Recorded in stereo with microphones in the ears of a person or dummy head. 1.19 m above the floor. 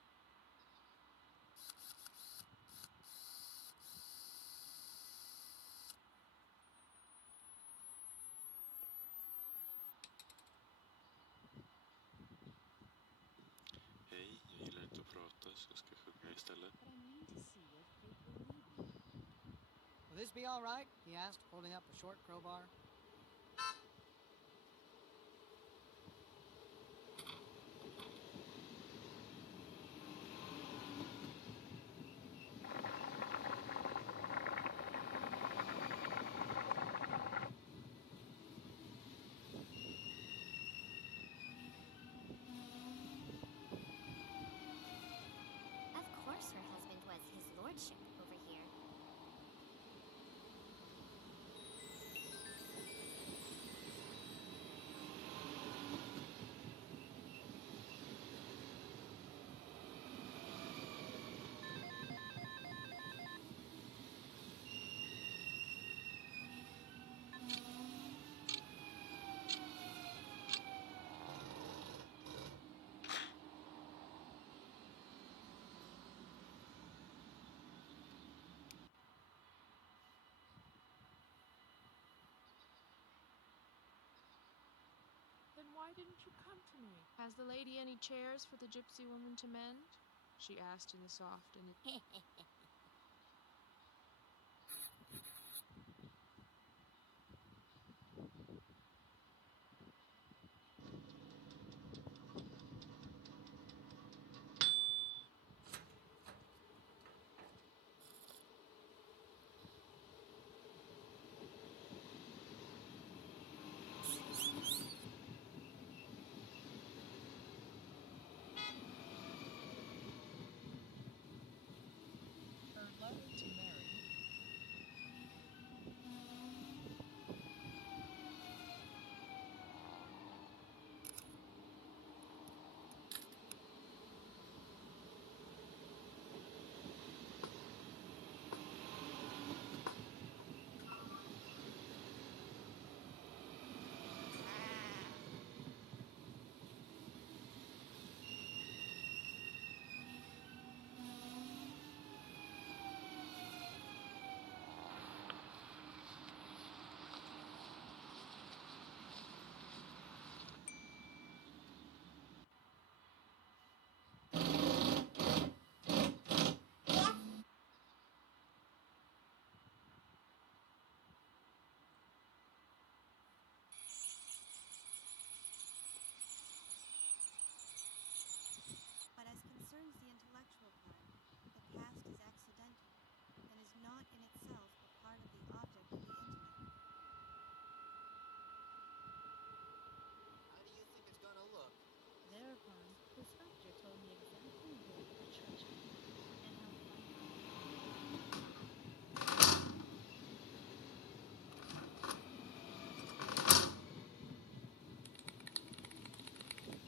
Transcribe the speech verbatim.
Hej, jag gillar inte att prata så jag ska sjunga istället. Will this be all right? He asked, holding up a short crowbar. Her husband was his lordship over here. Then why didn't you come to me? Has the lady any chairs for the gypsy woman to mend? She asked in the soft and it... to Mary. But as concerns the intellectual part, the past is accidental and is not in itself a part of the object of the intellect. How do you think it's gonna look? Thereupon, the sculptor told me exactly where the treasure and how to find it.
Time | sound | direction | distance
1.6 | a drill | 90° left | ?
6.6 | a camera shutter | 80° left | ?
10.0 | a dropped coin | 50° left (ahead or behind) | ?
13.4 | singing | 60° right (ahead or behind) | ?
16.8 | a woman speaking | 30° left (ahead or behind) | ?
20.1 | a man speaking | 5° right (ahead or behind) | ?
23.5 | a car horn | 80° left | ?
27.1 | a rattle | 5° left (ahead or behind) | ?
32.6 | boiling | 50° left (ahead or behind) | ?
45.9 | a woman speaking | 55° right (ahead or behind) | ?
51.6 | a chime | 60° left (ahead or behind) | ?
61.6 | a phone ringing | 80° right | ?
67.5 | ticking | 20° right (ahead or behind) | ?
71.3 | a drill | 80° right | ?
73.0 | a clap | 50° left (ahead or behind) | ?
78.7 | a finger snap | 45° left (ahead or behind) | ?
85.6 | a woman speaking | 10° right (ahead or behind) | ?
87.2 | a woman speaking | 70° left (ahead or behind) | ?
91.8 | laughter | 20° right (ahead or behind) | ?
94.7 | writing | 10° left (ahead or behind) | ?
100.8 | a microwave | 65° right (ahead or behind) | ?
105.6 | a cupboard door | 40° right (ahead or behind) | ?
108.0 | a gasp | 60° right (ahead or behind) | ?
114.0 | a siren | 55° right (ahead or behind) | ?
118.5 | a car horn | 40° left (ahead or behind) | ?
122.8 | a woman speaking | 40° right (ahead or behind) | ?
131.0 | a camera shutter | 45° right (ahead or behind) | ?
133.1 | chewing | 20° right (ahead or behind) | ?
137.4 | dishes clattering | 80° left | ?
140.8 | a sliding door | 50° left (ahead or behind) | ?
144.4 | a cat meowing | 55° right (ahead or behind) | ?
154.9 | footsteps | 5° right (ahead or behind) | ?
160.7 | a bell | 40° left (ahead or behind) | ?
164.3 | a drill | 50° right (ahead or behind) | ?
166.9 | a child speaking | 75° right (ahead or behind) | ?
173.7 | a drill | 15° right (ahead or behind) | ?
179.2 | a woman speaking | 65° right (ahead or behind) | ?
186.1 | a flute | 15° right (ahead or behind) | ?
190.5 | a man speaking | 90° right | ?
192.2 | a woman speaking | 5° right (ahead or behind) | ?
198.3 | a rattle | 80° left | ?
205.1 | a finger snap | 10° left (ahead or behind) | ?